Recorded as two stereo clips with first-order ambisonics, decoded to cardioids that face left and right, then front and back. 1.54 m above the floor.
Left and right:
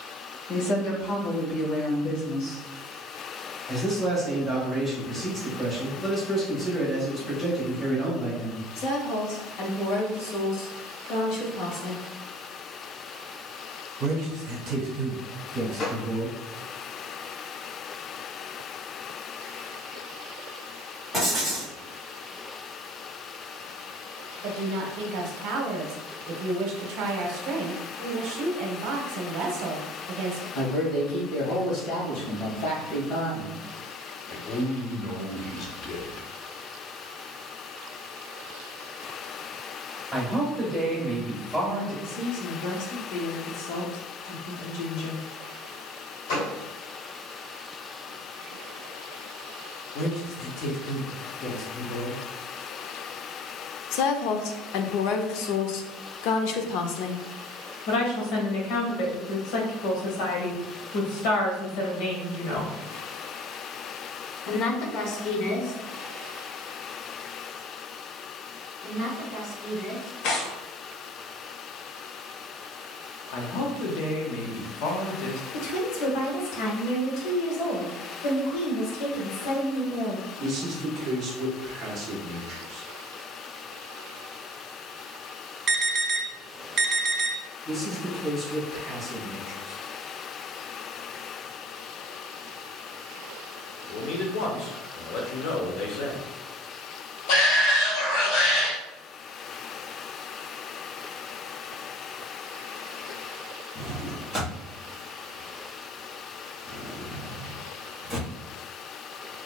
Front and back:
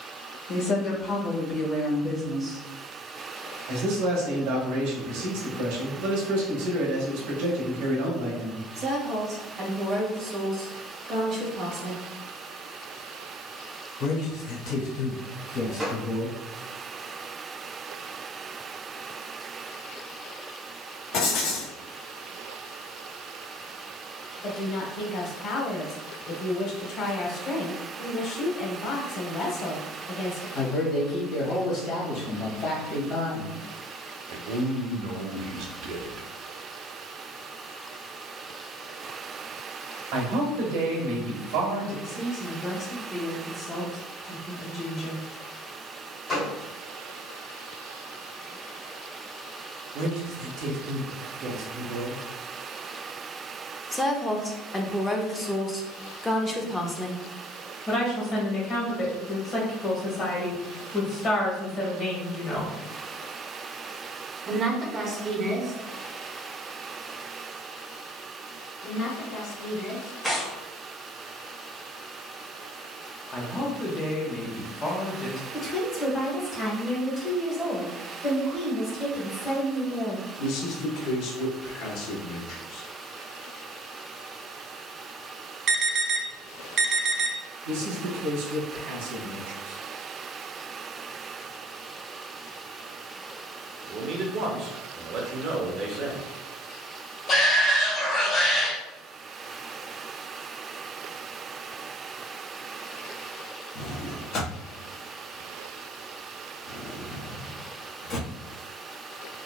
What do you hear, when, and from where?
0.5 s a woman speaking: 45° left, 1.4 m; by 2.6 s 95° left, 1.3 m
3.7 s a man speaking: 175° left, 1.5 m
8.8 s a woman speaking: 120° left, 1.6 m
14.0 s a man speaking: 40° right, 1.6 m
15.8 s a gunshot: 115° left, 0.9 m
21.1 s writing: 10° left, 1.8 m
24.4 s a woman speaking: 55° right, 0.9 m
30.6 s a man speaking: 60° left, 1.5 m
34.3 s a man speaking: 150° left, 0.7 m
40.1 s a man speaking: 170° left, 1.5 m
42.0 s a woman speaking: 75° left, 1.1 m
46.3 s a gunshot: 75° left, 1.8 m
50.0 s a man speaking: 135° left, 0.9 m
53.9 s a woman speaking: 85° left, 0.5 m
57.9 s a woman speaking: 70° left, 1.4 m
64.5 s a woman speaking: 115° left, 1.0 m
68.8 s a woman speaking: 35° left, 1.7 m
70.2 s tearing paper: 95° left, 0.9 m
73.3 s a man speaking: 70° left, 0.9 m
75.5 s a woman speaking: 70° left, 1.2 m
80.4 s a man speaking: 35° right, 1.0 m
85.7 s an alarm: 145° right, 0.7 m
87.7 s a man speaking: straight behind, 1.4 m
93.8 s a man speaking: 125° left, 0.9 m
97.3 s a shout: 70° left, 1.6 m
103.8 s a drawer: 25° left, 1.0 m